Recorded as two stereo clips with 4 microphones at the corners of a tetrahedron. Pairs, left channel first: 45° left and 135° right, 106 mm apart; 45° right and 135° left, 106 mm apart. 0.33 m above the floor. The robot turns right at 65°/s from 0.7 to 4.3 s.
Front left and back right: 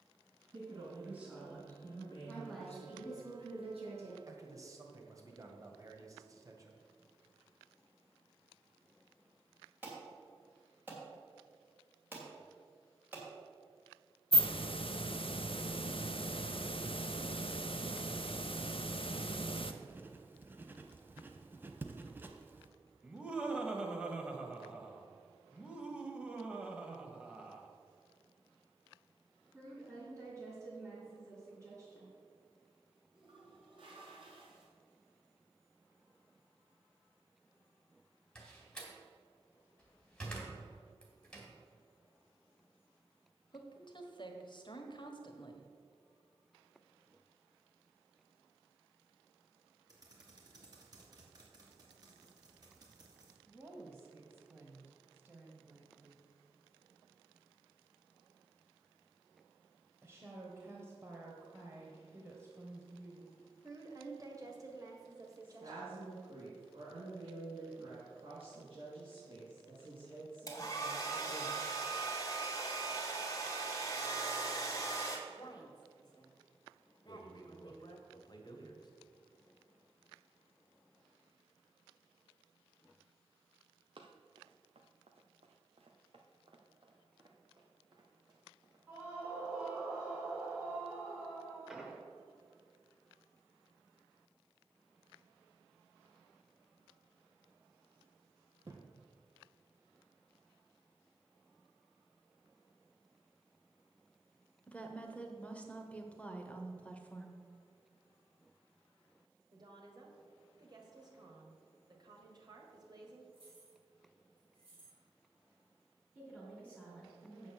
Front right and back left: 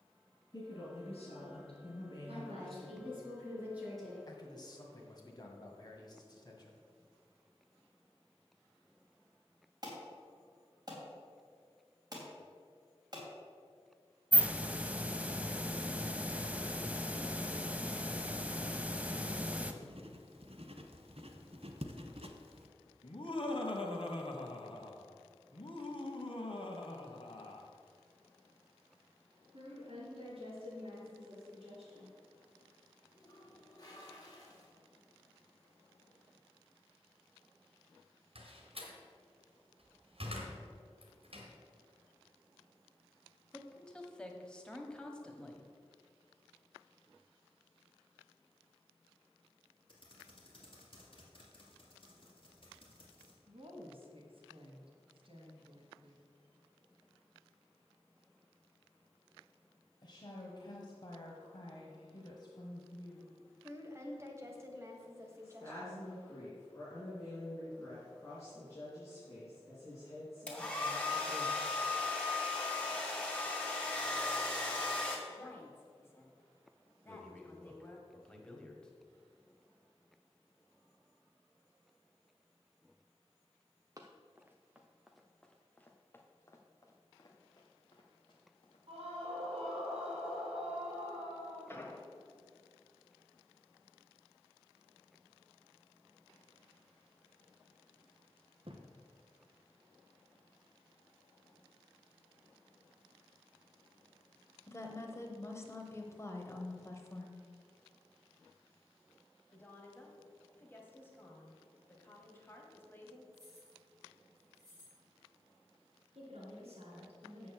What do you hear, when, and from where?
0.5 s a woman speaking: 90° right, 4 m; by 3.2 s 70° left, 4 m
2.3 s a woman speaking: 115° left, 4 m; by 4.2 s 120° right, 4 m
4.3 s a man speaking: 85° right, 1.7 m
9.8 s an alarm: 165° left, 3 m
14.3 s a hiss: 60° left, 0.7 m
19.8 s writing: 155° left, 0.9 m
23.0 s laughter: 55° right, 1.5 m
29.5 s a woman speaking: 165° left, 3.5 m
33.1 s a toilet flushing: 100° right, 2.5 m
38.4 s a door slam: 125° left, 2 m
43.5 s a woman speaking: 35° left, 1.3 m
49.9 s typing on a keyboard: 80° right, 2.5 m
53.5 s a woman speaking: 160° left, 2 m
60.0 s a woman speaking: 75° right, 1.3 m
63.6 s a woman speaking: 175° right, 1.7 m
65.4 s a woman speaking: 105° right, 3.5 m
70.5 s a hair dryer: 25° left, 1.7 m
75.3 s a woman speaking: 15° left, 1.9 m
77.0 s a man speaking: 35° left, 1.6 m
84.0 s running footsteps: 170° right, 1.2 m; by 88.8 s 85° right, 2.5 m
88.9 s a scream: 150° left, 2.0 m
91.7 s an explosion: 55° right, 1.3 m
98.7 s a thud: 165° left, 1.4 m
104.7 s a woman speaking: 20° right, 1.0 m
109.5 s a woman speaking: 105° right, 1.9 m
113.3 s keys jangling: 165° right, 3.5 m
116.2 s a woman speaking: 150° left, 3.5 m